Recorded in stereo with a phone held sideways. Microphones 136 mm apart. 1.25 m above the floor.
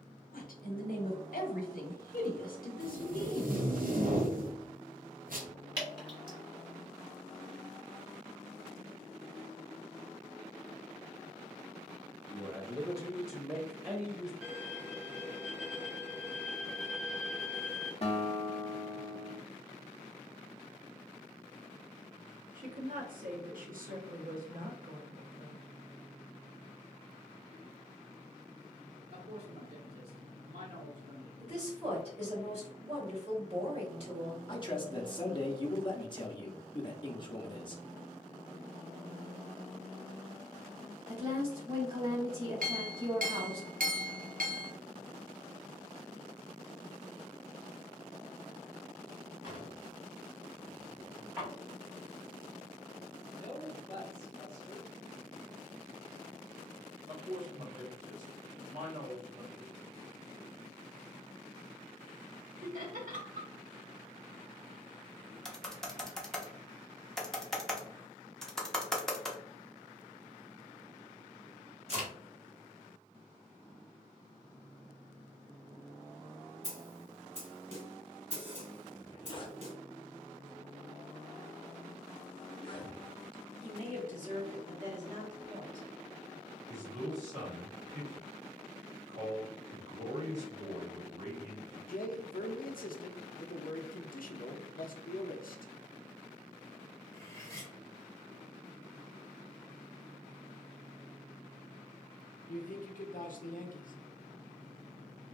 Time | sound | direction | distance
0.3 | a woman speaking | 75° left (ahead or behind) | 0.8 m
2.8 | tape being pulled | 75° right (ahead or behind) | 0.6 m
5.8 | dripping | 35° right (ahead or behind) | 1.5 m
12.3 | a man speaking | 20° right (ahead or behind) | 0.5 m
14.4 | a violin | 5° right (ahead or behind) | 1.4 m
18.0 | a guitar | 45° left (ahead or behind) | 0.6 m
22.6 | a woman speaking | 75° right (ahead or behind) | 0.8 m
29.1 | a man speaking | 80° right | 1.4 m
31.4 | a woman speaking | 50° right (ahead or behind) | 1.8 m
34.5 | a man speaking | 35° left (ahead or behind) | 0.7 m
41.1 | a woman speaking | 40° right (ahead or behind) | 0.8 m
42.6 | a clink | 75° right (ahead or behind) | 0.6 m
49.4 | a drawer | 30° right (ahead or behind) | 1.5 m
53.3 | a woman speaking | 30° left (ahead or behind) | 1.3 m
57.1 | a man speaking | 60° right (ahead or behind) | 1.6 m
62.6 | laughter | 70° right (ahead or behind) | 1.1 m
65.5 | typing on a keyboard | 5° left (ahead or behind) | 0.7 m
71.9 | a crack | 50° right (ahead or behind) | 1.7 m
76.6 | a snare drum | 50° right (ahead or behind) | 1.1 m
78.9 | a zipper | 35° left (ahead or behind) | 0.5 m
83.6 | a woman speaking | 60° right (ahead or behind) | 1.8 m
86.7 | a man speaking | 55° right (ahead or behind) | 1.8 m
91.9 | a man speaking | 80° left | 0.5 m
97.1 | cutlery clinking | 25° left (ahead or behind) | 1.6 m
102.5 | a man speaking | 65° left (ahead or behind) | 0.6 m